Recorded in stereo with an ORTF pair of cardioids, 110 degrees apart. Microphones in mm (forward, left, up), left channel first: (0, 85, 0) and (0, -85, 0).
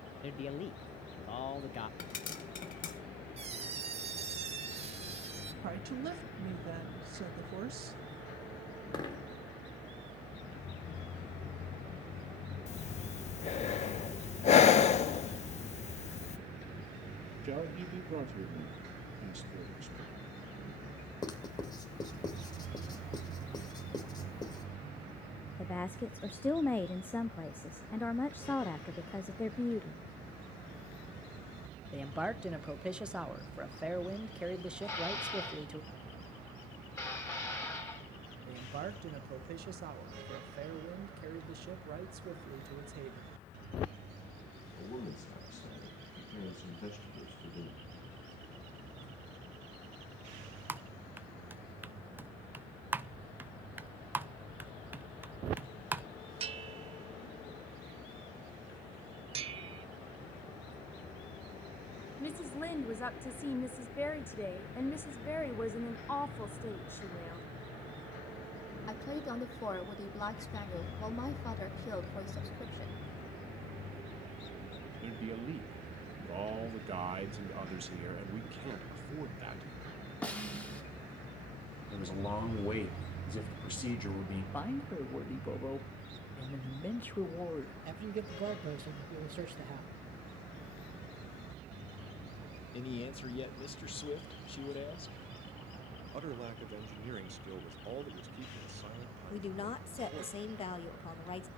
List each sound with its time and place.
0.2 s a man speaking: 45° left, 0.7 m
2.0 s a pop: 50° left, 2.0 m
3.4 s a squeak: 35° right, 1.8 m
5.6 s a woman speaking: 65° right, 1.7 m
8.9 s a dropped coin: 25° left, 2.5 m
12.7 s breathing: 45° left, 0.9 m
17.4 s a man speaking: 45° right, 3 m
21.2 s writing: 25° left, 3 m
25.6 s a woman speaking: 10° left, 0.6 m
31.9 s a man speaking: 5° right, 1.2 m
34.8 s dishes clattering: 20° left, 5.5 m
38.5 s a man speaking: 65° right, 1.6 m
44.7 s a man speaking: 45° left, 9.5 m
50.7 s typing on a keyboard: 10° right, 0.6 m
56.4 s a bell: 35° right, 0.6 m
62.2 s a woman speaking: 10° left, 1.6 m
68.9 s a woman speaking: 20° left, 2.5 m
75.0 s a man speaking: 35° right, 2.0 m
80.2 s a snare drum: 10° left, 2.5 m
81.9 s a man speaking: 30° left, 3.5 m
84.5 s a man speaking: 10° left, 1.5 m
87.8 s a man speaking: 55° right, 1.8 m
92.7 s a man speaking: 35° left, 1.3 m
96.1 s a man speaking: 40° right, 0.8 m
99.3 s a woman speaking: 35° left, 1.3 m